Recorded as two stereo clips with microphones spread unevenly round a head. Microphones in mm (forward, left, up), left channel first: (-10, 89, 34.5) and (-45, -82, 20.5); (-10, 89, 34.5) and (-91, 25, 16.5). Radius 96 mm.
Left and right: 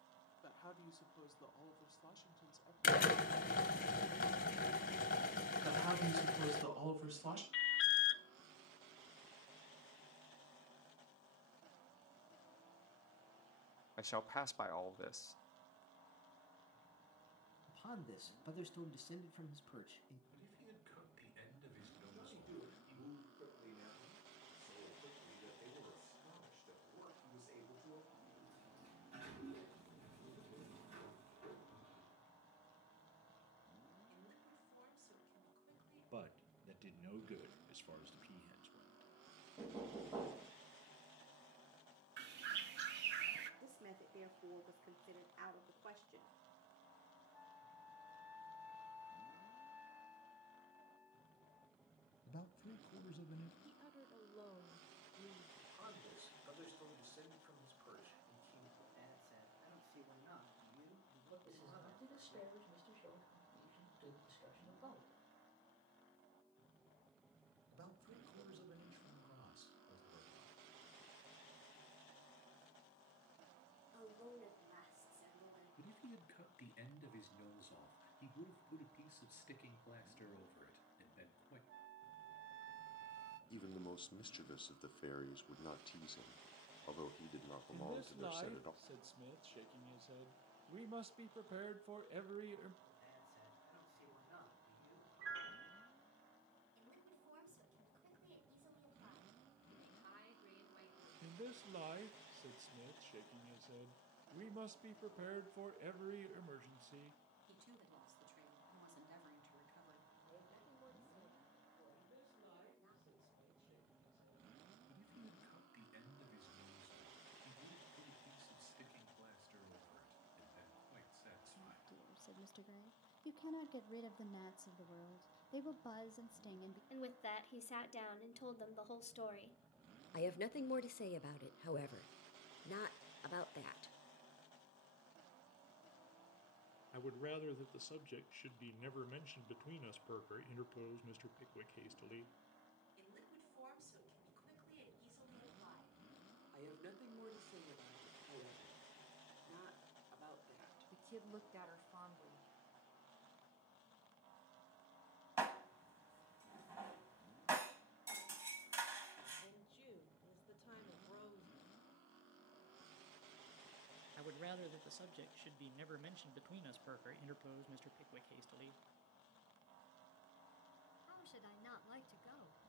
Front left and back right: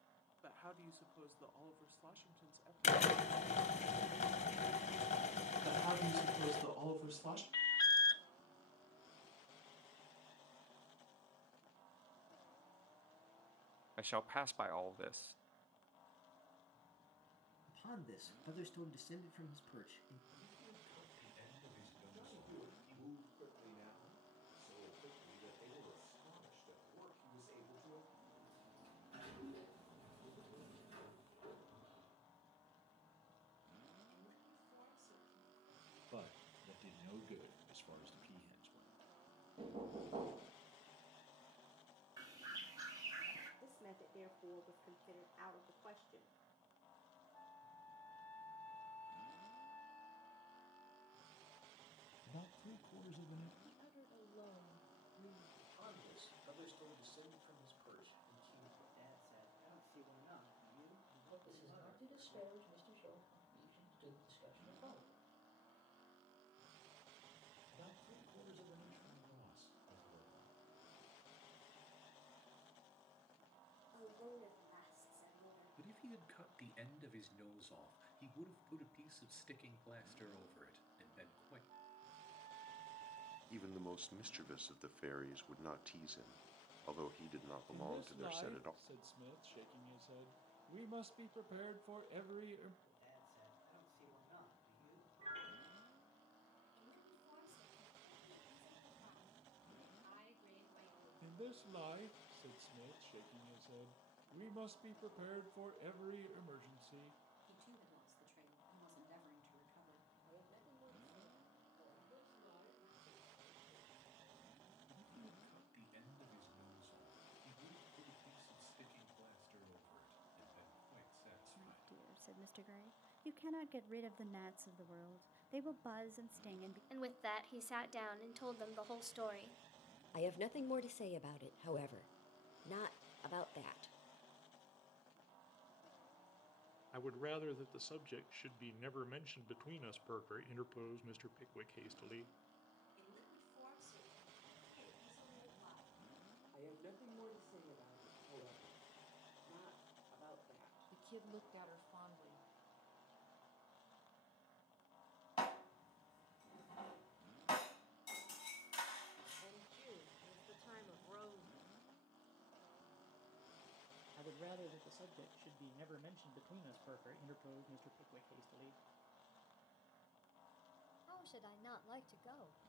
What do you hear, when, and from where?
0.4 s a woman speaking: 145° left, 1.4 m
2.8 s a drill: 30° left, 0.6 m
5.6 s a woman speaking: 155° right, 7 m
7.5 s an alarm: 90° left, 0.6 m
14.0 s a man speaking: 150° left, 0.6 m
17.7 s a man speaking: 10° left, 0.7 m
20.3 s a man speaking: 120° right, 5 m
22.1 s a man speaking: 150° right, 4 m
28.1 s a sliding door: 155° right, 7 m
34.1 s a woman speaking: 125° right, 5.5 m
36.1 s a man speaking: 145° right, 1.6 m
39.6 s knocking: straight behind, 1.5 m
42.2 s a bird: 85° right, 1.1 m
43.6 s a woman speaking: 55° right, 1.2 m
47.3 s a flute: 15° right, 0.6 m
52.3 s a man speaking: 30° left, 0.6 m
53.6 s a woman speaking: 20° right, 0.7 m
55.6 s a man speaking: straight behind, 5.5 m
58.8 s a man speaking: 120° right, 4 m
61.4 s a man speaking: 175° right, 6 m
67.7 s a man speaking: 100° right, 3.5 m
73.9 s a woman speaking: 150° right, 4.5 m
75.8 s a man speaking: 125° left, 3.5 m
81.7 s a flute: 115° right, 0.8 m
83.5 s a man speaking: 140° left, 0.9 m
87.7 s a man speaking: 160° right, 1.5 m
92.8 s a man speaking: 135° right, 7.5 m
95.2 s a piano: 85° right, 2.5 m
96.8 s a woman speaking: 150° right, 7.5 m
99.7 s a woman speaking: 135° right, 3 m
101.2 s a man speaking: 145° right, 1.1 m
107.5 s a woman speaking: 125° right, 2.5 m
110.2 s a woman speaking: 170° left, 5 m
111.9 s a man speaking: 115° right, 5 m
114.9 s a man speaking: 135° right, 2.5 m
121.6 s a woman speaking: 145° left, 0.6 m
126.9 s a woman speaking: 135° left, 1.0 m
130.1 s a woman speaking: 40° left, 0.5 m
136.9 s a man speaking: 125° left, 0.9 m
143.0 s a woman speaking: 130° right, 8 m
146.5 s a woman speaking: 60° right, 2 m
150.9 s a woman speaking: 175° right, 1.9 m
155.4 s dishes clattering: 25° right, 1.1 m
159.4 s a woman speaking: 135° left, 1.7 m
164.2 s a man speaking: 75° right, 0.7 m
171.1 s a woman speaking: 90° left, 0.8 m